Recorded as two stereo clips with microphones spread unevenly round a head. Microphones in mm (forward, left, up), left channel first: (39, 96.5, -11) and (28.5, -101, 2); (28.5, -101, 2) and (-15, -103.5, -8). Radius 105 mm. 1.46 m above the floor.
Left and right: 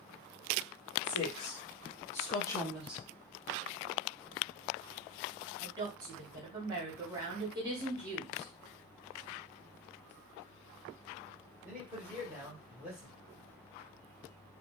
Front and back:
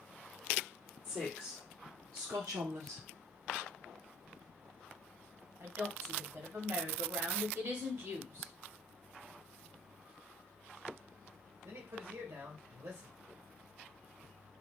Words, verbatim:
Six. Scotch omelette. A dot's is a bit of a merry-go-round if it isn't used. Then he put his ear down and listened.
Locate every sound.
1.0 s a woman speaking: 105° left, 1.1 m; by 3.0 s 170° right, 0.9 m
5.6 s a woman speaking: 165° right, 1.4 m
11.6 s a man speaking: 175° right, 1.5 m